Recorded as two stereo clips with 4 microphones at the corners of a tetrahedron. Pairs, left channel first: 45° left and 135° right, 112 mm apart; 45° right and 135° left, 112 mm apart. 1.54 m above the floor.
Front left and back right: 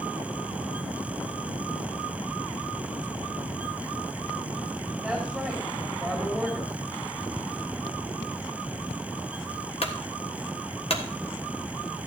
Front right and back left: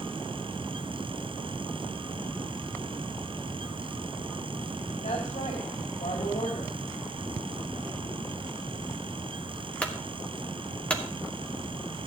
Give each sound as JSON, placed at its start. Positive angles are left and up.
{"t": 5.0, "sound": "a woman speaking", "azimuth_deg": -40, "distance_m": 3.0}
{"t": 9.8, "sound": "a clunk", "azimuth_deg": 35, "distance_m": 1.4}